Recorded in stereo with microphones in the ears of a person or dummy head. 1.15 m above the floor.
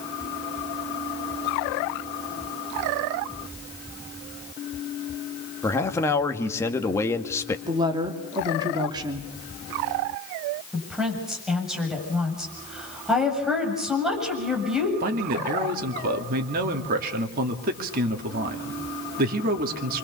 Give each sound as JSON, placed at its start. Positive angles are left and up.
{"t": 5.6, "sound": "a man speaking", "side_deg": 15, "distance_m": 1.8}
{"t": 7.7, "sound": "a woman speaking", "side_deg": -25, "distance_m": 2.5}
{"t": 10.7, "sound": "a woman speaking", "side_deg": -5, "distance_m": 7.5}
{"t": 15.0, "sound": "a man speaking", "side_deg": -50, "distance_m": 2.5}